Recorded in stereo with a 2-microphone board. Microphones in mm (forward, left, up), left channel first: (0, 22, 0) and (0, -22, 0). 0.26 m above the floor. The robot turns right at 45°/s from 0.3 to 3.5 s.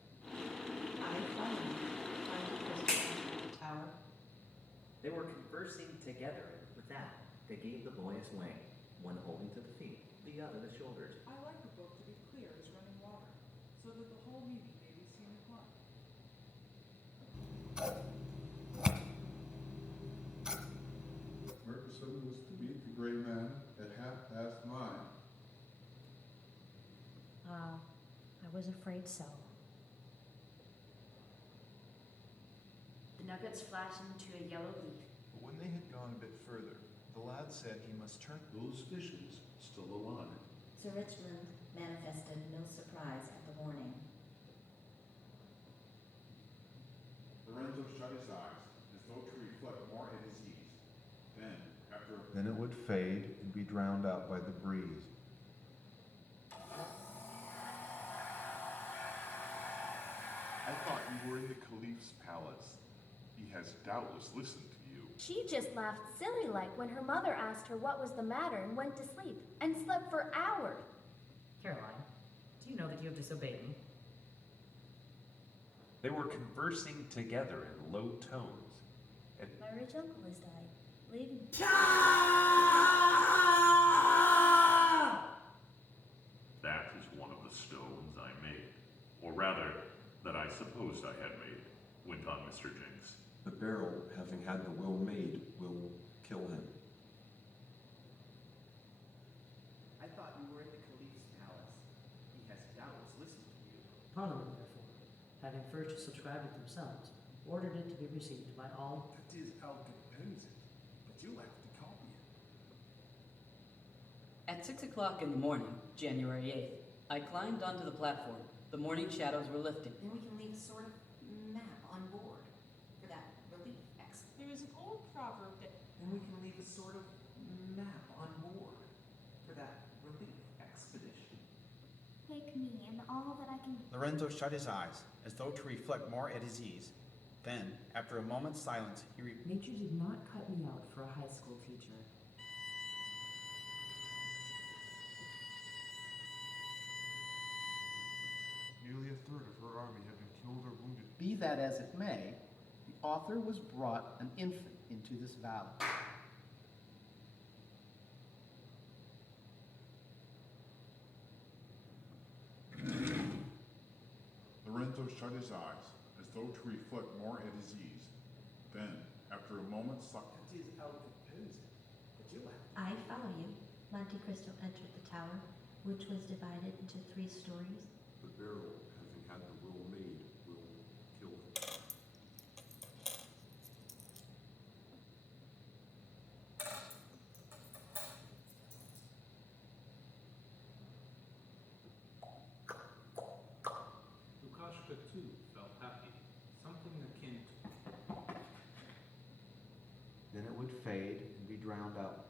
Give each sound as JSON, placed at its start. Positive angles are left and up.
{"t": 1.0, "sound": "a woman speaking", "azimuth_deg": 75, "distance_m": 6.5}
{"t": 2.9, "sound": "a clap", "side_deg": 20, "distance_m": 3.5}
{"t": 5.0, "sound": "a man speaking", "side_deg": 60, "distance_m": 4.5}
{"t": 6.8, "sound": "a man speaking", "side_deg": -65, "distance_m": 3.5}
{"t": 11.3, "sound": "a woman speaking", "side_deg": 55, "distance_m": 5.5}
{"t": 17.3, "sound": "scissors", "side_deg": -20, "distance_m": 1.3}
{"t": 21.6, "sound": "a man speaking", "side_deg": 15, "distance_m": 8.0}
{"t": 27.4, "sound": "a woman speaking", "side_deg": 25, "distance_m": 1.0}
{"t": 33.2, "sound": "a woman speaking", "side_deg": -20, "distance_m": 4.0}
{"t": 35.3, "sound": "a man speaking", "side_deg": 25, "distance_m": 1.5}
{"t": 38.5, "sound": "a man speaking", "side_deg": 5, "distance_m": 5.5}
{"t": 40.8, "sound": "a woman speaking", "side_deg": 55, "distance_m": 5.5}
{"t": 47.4, "sound": "a man speaking", "side_deg": 25, "distance_m": 4.5}
{"t": 52.3, "sound": "a man speaking", "side_deg": 15, "distance_m": 1.0}
{"t": 56.5, "sound": "a blender", "side_deg": 60, "distance_m": 2.5}
{"t": 60.6, "sound": "a man speaking", "side_deg": -35, "distance_m": 1.6}
{"t": 65.2, "sound": "a woman speaking", "side_deg": 20, "distance_m": 1.1}
{"t": 71.6, "sound": "a man speaking", "side_deg": -60, "distance_m": 2.5}
{"t": 76.0, "sound": "a man speaking", "side_deg": 30, "distance_m": 1.3}
{"t": 79.6, "sound": "a woman speaking", "side_deg": 10, "distance_m": 1.5}
{"t": 81.5, "sound": "a scream", "side_deg": 65, "distance_m": 4.5}
{"t": 86.6, "sound": "a man speaking", "side_deg": 65, "distance_m": 2.5}
{"t": 93.5, "sound": "a man speaking", "side_deg": 25, "distance_m": 1.9}
{"t": 100.0, "sound": "a man speaking", "side_deg": -70, "distance_m": 3.0}
{"t": 104.1, "sound": "a man speaking", "side_deg": -10, "distance_m": 3.0}
{"t": 109.1, "sound": "a man speaking", "side_deg": 65, "distance_m": 3.0}
{"t": 114.5, "sound": "a man speaking", "side_deg": 25, "distance_m": 1.4}
{"t": 120.0, "sound": "a woman speaking", "side_deg": 5, "distance_m": 6.0}
{"t": 124.4, "sound": "a woman speaking", "side_deg": 35, "distance_m": 1.7}
{"t": 126.0, "sound": "a woman speaking", "side_deg": 60, "distance_m": 5.0}
{"t": 132.3, "sound": "a woman speaking", "side_deg": 60, "distance_m": 2.5}
{"t": 133.9, "sound": "a man speaking", "side_deg": 5, "distance_m": 1.0}
{"t": 139.4, "sound": "a woman speaking", "side_deg": 55, "distance_m": 2.5}
{"t": 142.4, "sound": "a violin", "side_deg": 15, "distance_m": 0.8}
{"t": 148.8, "sound": "a man speaking", "side_deg": -15, "distance_m": 1.5}
{"t": 151.2, "sound": "a man speaking", "side_deg": 35, "distance_m": 1.1}
{"t": 155.8, "sound": "a clap", "side_deg": -15, "distance_m": 6.5}
{"t": 162.7, "sound": "a drawer", "side_deg": -60, "distance_m": 0.8}
{"t": 164.6, "sound": "a man speaking", "side_deg": -25, "distance_m": 1.3}
{"t": 170.3, "sound": "a man speaking", "side_deg": 30, "distance_m": 7.0}
{"t": 172.8, "sound": "a woman speaking", "side_deg": -30, "distance_m": 1.8}
{"t": 178.2, "sound": "a man speaking", "side_deg": 55, "distance_m": 2.5}
{"t": 181.6, "sound": "a dropped coin", "side_deg": 5, "distance_m": 0.7}
{"t": 186.6, "sound": "a dropped coin", "side_deg": -60, "distance_m": 3.5}
{"t": 192.2, "sound": "ticking", "side_deg": -65, "distance_m": 2.0}
{"t": 194.4, "sound": "a man speaking", "side_deg": -55, "distance_m": 3.0}
{"t": 197.6, "sound": "running footsteps", "side_deg": 45, "distance_m": 7.5}
{"t": 200.3, "sound": "a man speaking", "side_deg": -30, "distance_m": 1.8}